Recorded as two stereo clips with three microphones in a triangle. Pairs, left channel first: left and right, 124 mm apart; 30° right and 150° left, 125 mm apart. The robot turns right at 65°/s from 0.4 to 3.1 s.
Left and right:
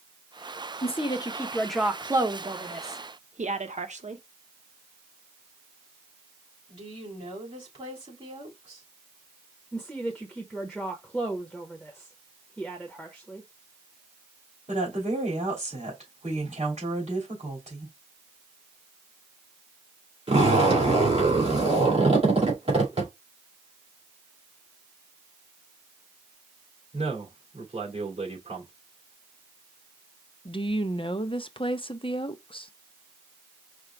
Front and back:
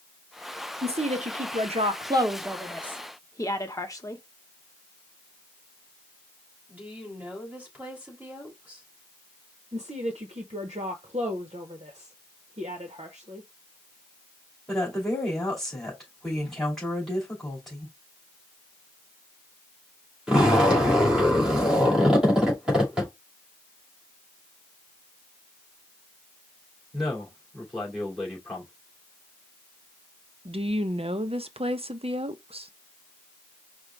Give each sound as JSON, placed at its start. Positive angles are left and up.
{"t": 0.8, "sound": "a woman speaking", "azimuth_deg": 120, "distance_m": 0.9}
{"t": 6.7, "sound": "a woman speaking", "azimuth_deg": -135, "distance_m": 3.0}
{"t": 9.7, "sound": "a woman speaking", "azimuth_deg": 175, "distance_m": 0.9}
{"t": 14.7, "sound": "a woman speaking", "azimuth_deg": -115, "distance_m": 3.0}
{"t": 20.3, "sound": "a zipper", "azimuth_deg": -125, "distance_m": 2.5}
{"t": 26.9, "sound": "a man speaking", "azimuth_deg": -125, "distance_m": 2.5}
{"t": 30.4, "sound": "a woman speaking", "azimuth_deg": 125, "distance_m": 0.5}